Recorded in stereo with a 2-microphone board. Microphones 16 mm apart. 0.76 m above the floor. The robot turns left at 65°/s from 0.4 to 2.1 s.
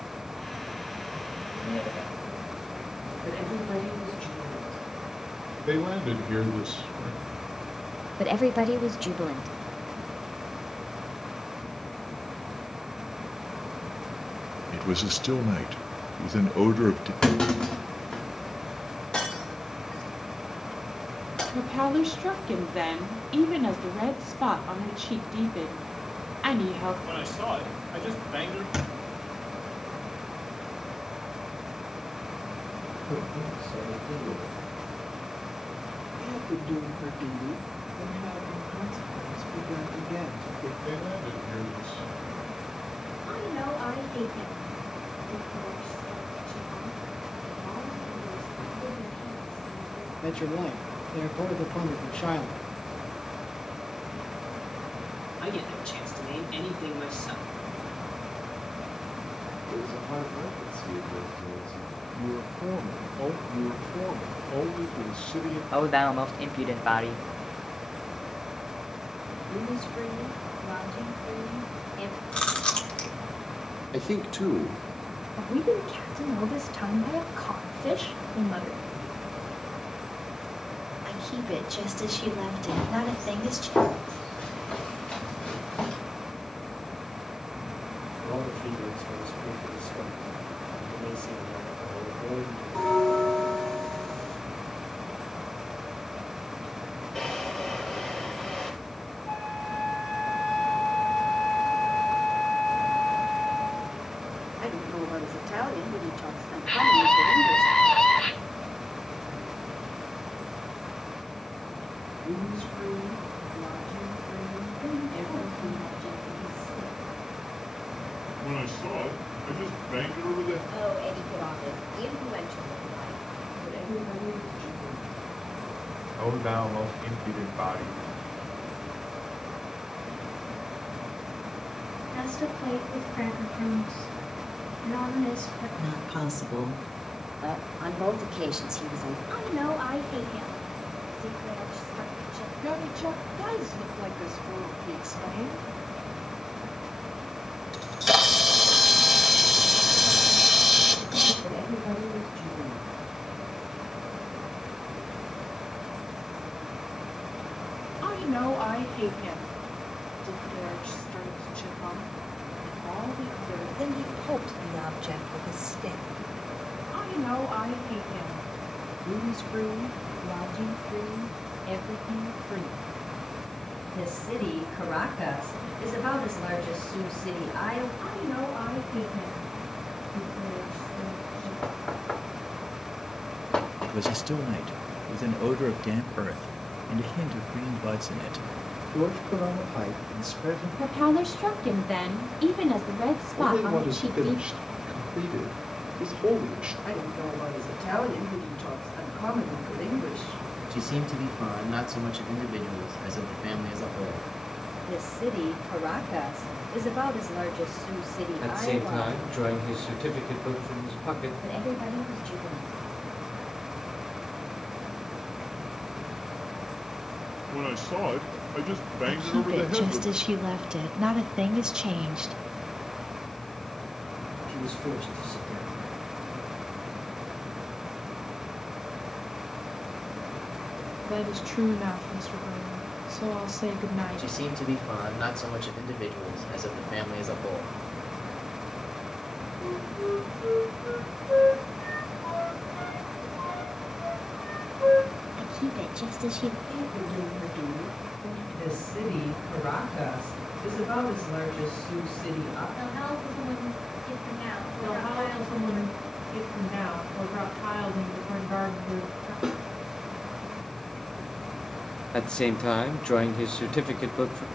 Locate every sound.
1.6 s a man speaking: 90° left, 1.0 m; by 2.1 s 55° left, 1.0 m
3.2 s a woman speaking: 60° left (ahead or behind), 7.5 m
5.7 s a man speaking: 45° right (ahead or behind), 2 m
8.2 s a woman speaking: 15° right (ahead or behind), 0.6 m
14.7 s a man speaking: 10° right (ahead or behind), 0.5 m
17.2 s a clunk: 50° left (ahead or behind), 2 m
19.1 s breaking glass: 55° left (ahead or behind), 6 m
21.5 s a woman speaking: 20° right (ahead or behind), 1.3 m
27.0 s a man speaking: 10° right (ahead or behind), 4 m
28.7 s a thud: 20° right (ahead or behind), 2.5 m
33.0 s a man speaking: 75° left (ahead or behind), 8 m
36.2 s a woman speaking: 15° right (ahead or behind), 2 m
40.8 s a man speaking: 85° left, 9 m
43.3 s a woman speaking: 75° left (ahead or behind), 3 m
50.2 s a man speaking: 50° left (ahead or behind), 1.3 m
55.4 s a man speaking: 60° left (ahead or behind), 7 m
59.7 s a man speaking: 80° left, 6.5 m
62.1 s a man speaking: 20° right (ahead or behind), 0.7 m
63.5 s a man speaking: 65° left (ahead or behind), 1.1 m
65.7 s a man speaking: 10° left (ahead or behind), 0.6 m
69.5 s a woman speaking: 55° left (ahead or behind), 2.5 m
72.3 s chewing: 75° left (ahead or behind), 1.4 m
73.9 s a man speaking: 10° right (ahead or behind), 1.3 m
75.4 s a woman speaking: 15° left (ahead or behind), 1.5 m
81.0 s a woman speaking: 10° right (ahead or behind), 1.9 m
82.7 s running footsteps: 60° left (ahead or behind), 7 m; by 86.0 s 70° left (ahead or behind), 11.5 m
88.2 s a man speaking: 80° left, 4 m
92.7 s a bell: 50° left (ahead or behind), 4.5 m
97.2 s a drawer: 45° left (ahead or behind), 5.5 m
99.3 s a flute: 85° left, 6 m
104.6 s a woman speaking: 10° right (ahead or behind), 2.5 m
106.7 s a scream: 50° left (ahead or behind), 2.5 m
112.2 s a woman speaking: 75° left (ahead or behind), 7 m
114.8 s a woman speaking: 65° left (ahead or behind), 6 m
118.4 s a man speaking: 75° left (ahead or behind), 5 m
120.7 s a woman speaking: 20° left (ahead or behind), 3.5 m
123.6 s a woman speaking: 80° left, 7 m
126.2 s a man speaking: 45° right (ahead or behind), 2 m
132.1 s a woman speaking: 70° left (ahead or behind), 5.5 m
135.8 s a woman speaking: 10° left (ahead or behind), 2.5 m
137.4 s a woman speaking: 40° right (ahead or behind), 1.5 m
139.3 s a woman speaking: 5° left (ahead or behind), 2.5 m
142.6 s a woman speaking: 35° right (ahead or behind), 1.2 m
147.7 s a camera shutter: centre (ahead or behind), 4.5 m
151.4 s a woman speaking: 60° left (ahead or behind), 4 m
158.0 s a woman speaking: 70° left (ahead or behind), 1.8 m
163.8 s a woman speaking: 45° right (ahead or behind), 1.7 m
166.9 s a woman speaking: 60° left (ahead or behind), 4.5 m
169.1 s a woman speaking: 25° left (ahead or behind), 0.9 m
173.9 s a woman speaking: 55° left (ahead or behind), 7.5 m
178.0 s a woman speaking: 65° left (ahead or behind), 8.5 m
181.6 s knocking: 65° left (ahead or behind), 1.6 m
183.8 s a man speaking: 20° right (ahead or behind), 0.5 m
188.9 s a man speaking: 20° left (ahead or behind), 2.5 m
190.8 s a woman speaking: 5° left (ahead or behind), 1.4 m
193.4 s a man speaking: 70° right (ahead or behind), 1.7 m
196.8 s a woman speaking: 60° left (ahead or behind), 7.5 m
200.7 s a man speaking: 35° right (ahead or behind), 2.5 m
204.8 s a woman speaking: 5° right (ahead or behind), 1.3 m
208.4 s a man speaking: 40° left (ahead or behind), 3 m
211.4 s a woman speaking: 60° left (ahead or behind), 5.5 m
217.5 s a man speaking: 15° right (ahead or behind), 0.5 m
219.1 s a woman speaking: 50° right (ahead or behind), 0.8 m
224.5 s a man speaking: 70° left (ahead or behind), 8.5 m
231.1 s a woman speaking: 15° right (ahead or behind), 1.1 m
234.2 s a man speaking: 50° left (ahead or behind), 2 m
239.6 s a flute: 65° left (ahead or behind), 6.5 m
245.4 s a woman speaking: 50° right (ahead or behind), 1.1 m
246.7 s a woman speaking: 75° left (ahead or behind), 8.5 m
248.5 s a woman speaking: 85° left, 7 m
252.8 s a woman speaking: 80° left, 7 m
254.8 s a woman speaking: 70° left (ahead or behind), 6.5 m
259.4 s a snare drum: 25° right (ahead or behind), 3 m
262.1 s a man speaking: 50° left (ahead or behind), 0.7 m